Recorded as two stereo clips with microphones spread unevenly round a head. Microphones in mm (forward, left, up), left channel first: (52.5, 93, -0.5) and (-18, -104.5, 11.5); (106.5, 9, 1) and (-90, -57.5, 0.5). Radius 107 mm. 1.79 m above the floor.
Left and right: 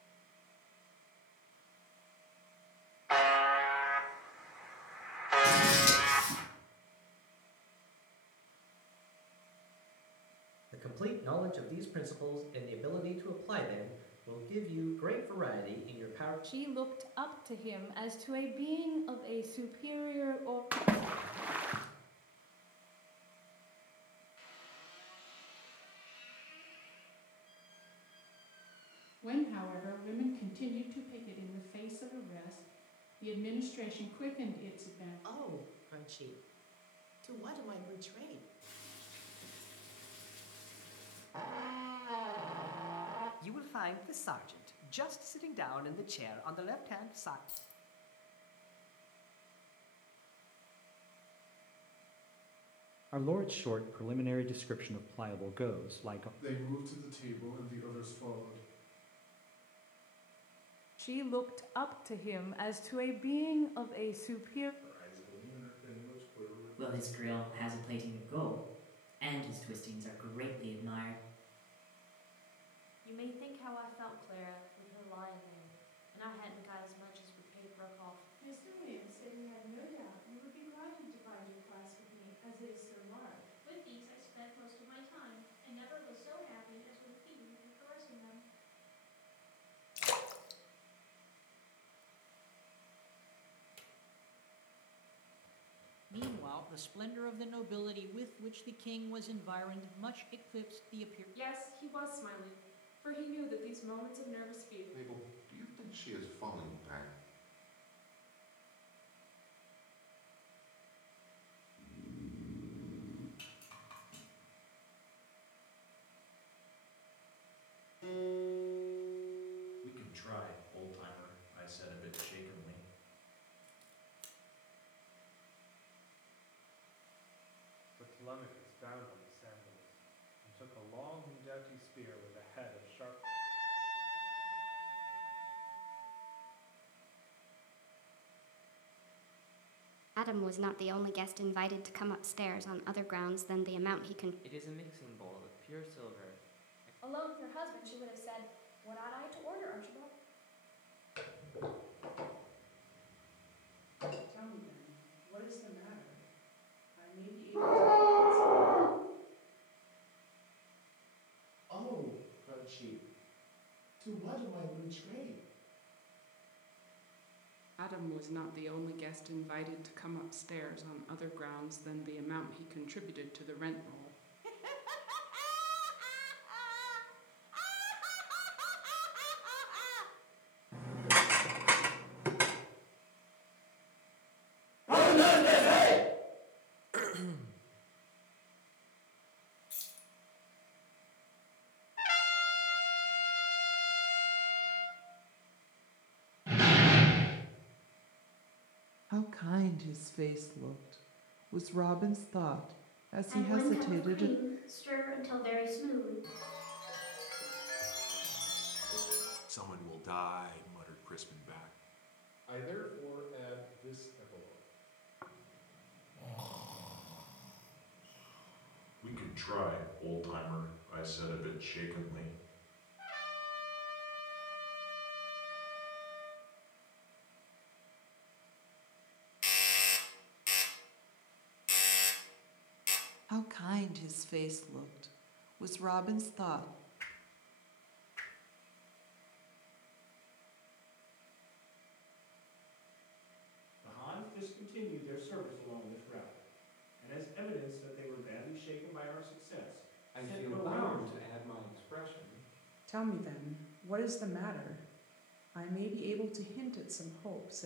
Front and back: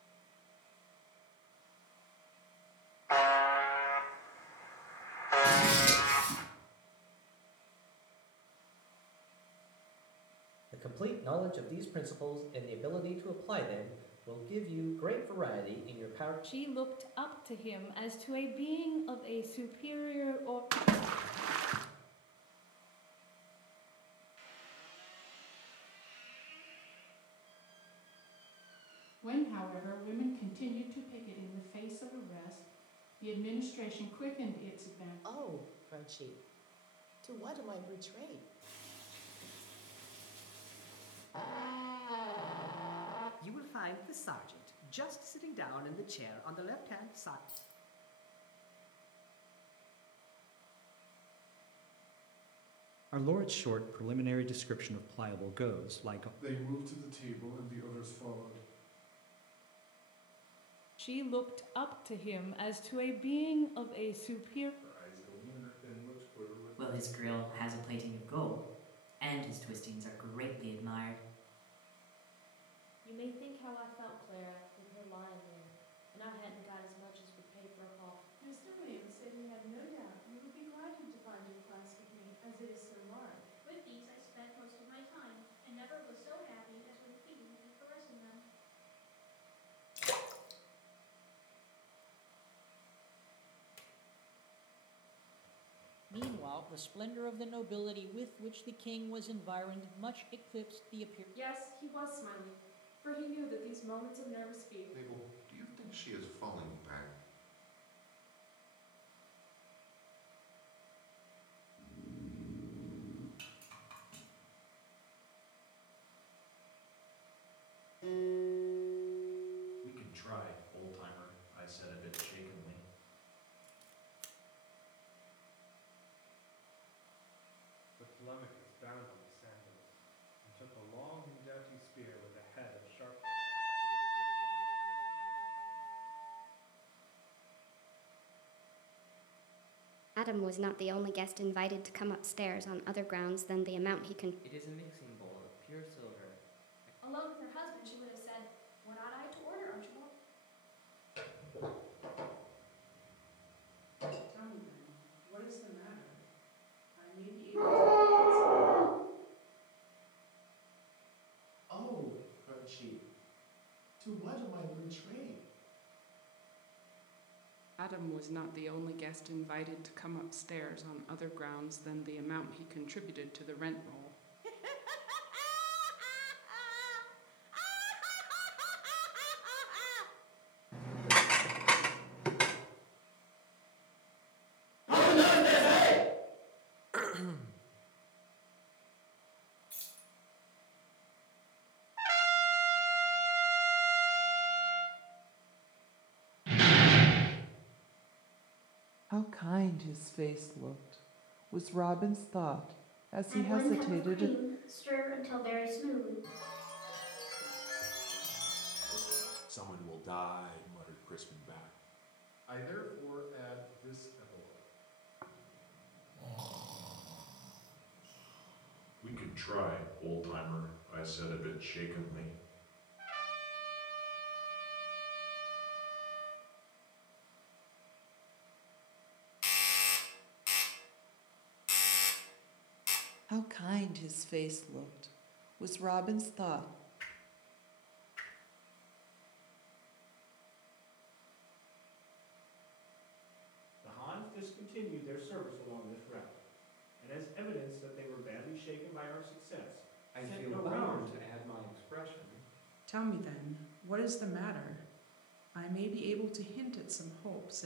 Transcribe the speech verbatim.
The complete knowledge of these principles and the ability to apply them will give you great variety in your power. She looked up to him as to a being of a superior or... When, however, women continued to picket in the face of arrest, the administration quickened its advance. Oh, Frenchie, to what am I betrayed? You will find the sergeant just sitting down in the chair on the left-hand side. Our Lord's short preliminary description of Pliable goes like... They moved to the table and the others followed. She looked up to him as to a being of a superior... Well, his grill has a plating of gold, and his twistings are greatly admired. You may think how I felt, Clara, with her lying there, and I hadn't got as much as would pay for a coffee. Mister Williams said he had no doubt you would be delighted to find your class with me, as it is so large. With these I spent most of my time, and never was so happy as with feeding and caressing them. Meanwhile, the splendor of the nobility with which the king was environed much eclipsed the appearance. Yes, he was smiling, for he knew that these moments of nervous fear... Mabel, do you think she is falling back? We can try, old-timer, I said a bit shakenly. Telemachus bound on his sandals, and took a long and doughty spear with a head of sharp... Adam was not the only guest invited to come upstairs on other grounds than the amount he can... It is a mixing bowl of pure silver. Alone with her husband, she would have said, "What ought I to order, Archibald?" Tell me then, what is the matter? I may be able to... To what am I betrayed? Adam was not the only guest invited to come upstairs on other grounds than the amount he contributed to the rent roll. How kind his face looked, was Robin's thought, as he and hesitated. One cup of cream, stir until very smooth. Someone will die, muttered Crispin back. I therefore add this epilogue. We can try, old-timer, I said a bit shakenly. How kind his face looked, was Robin's thought. The Hans discontinued their service along this route, and as evidence that they were badly shaken by our success, I feel bound to add my expression. Tell me then, what is the matter? I may be able to hint at some hopes.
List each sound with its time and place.
3.1 s a buzzer: 35° right, 1.5 m
5.4 s scissors: 100° left, 5.5 m
10.7 s a man speaking: 95° right, 1.2 m
16.4 s a woman speaking: 40° right, 1.1 m
20.7 s a splash: 165° left, 0.7 m
24.4 s a squeak: 140° left, 3.5 m
29.2 s a woman speaking: 25° left, 1.9 m
35.2 s a woman speaking: 90° right, 1.1 m
38.6 s boiling: 125° left, 5.5 m
41.3 s a squeak: 45° right, 0.8 m
43.4 s a man speaking: 55° left, 0.6 m
47.5 s keys jangling: 80° left, 0.9 m
53.1 s a man speaking: 170° left, 0.7 m
56.4 s a man speaking: 115° left, 3.5 m
61.0 s a woman speaking: straight ahead, 0.6 m
64.8 s a man speaking: 95° left, 5 m
66.8 s a man speaking: 165° right, 3 m
73.0 s a woman speaking: 85° left, 1.4 m
78.4 s a woman speaking: 125° left, 5 m
83.6 s a woman speaking: 60° left, 5 m
90.0 s a splash: 60° left, 0.9 m
93.8 s a drawer: 55° right, 1.7 m
96.1 s a man speaking: 95° right, 0.7 m
101.3 s a woman speaking: 70° left, 2.5 m
104.9 s a man speaking: straight behind, 2.5 m
111.8 s snoring: 50° left, 1.3 m
113.4 s a rattle: 135° left, 2.5 m
118.0 s a guitar: 65° left, 4 m
119.8 s a man speaking: 40° left, 3 m
122.1 s a camera shutter: 175° right, 1.2 m
128.0 s a man speaking: 25° right, 1.6 m
133.2 s a trumpet: 5° right, 2 m
140.2 s a woman speaking: 110° right, 0.5 m
144.4 s a man speaking: 20° right, 1.0 m
147.0 s a woman speaking: 10° right, 2.5 m
151.2 s a toilet flushing: 75° left, 3.5 m
154.3 s a woman speaking: 135° left, 3.5 m
157.5 s a scream: 150° left, 3 m
161.7 s a woman speaking: 170° right, 3 m
167.8 s a woman speaking: 135° right, 0.9 m
174.4 s laughter: 125° right, 1.1 m
180.7 s dishes clattering: 55° right, 0.9 m
184.9 s a shout: 10° right, 2 m
186.9 s throat clearing: 80° right, 0.5 m
189.7 s keys jangling: 100° left, 1.9 m
192.0 s a trumpet: 125° left, 0.9 m
196.5 s a door slam: 175° left, 1.7 m
199.1 s a woman speaking: 80° right, 0.5 m
203.3 s a woman speaking: 65° left, 5.5 m
206.2 s a chime: 35° left, 1.6 m
209.5 s a man speaking: 90° left, 1.0 m
212.5 s a man speaking: 5° left, 2.5 m
215.2 s snoring: 150° left, 0.6 m
219.0 s a man speaking: 60° left, 6 m
223.0 s a trumpet: 145° left, 3 m
229.4 s a doorbell: 20° left, 1.4 m
233.3 s a woman speaking: 110° right, 0.7 m
237.0 s a whoosh: 10° right, 1.8 m
243.8 s a man speaking: 60° left, 5 m
250.1 s a man speaking: 140° left, 3.5 m
252.9 s a woman speaking: 175° left, 1.3 m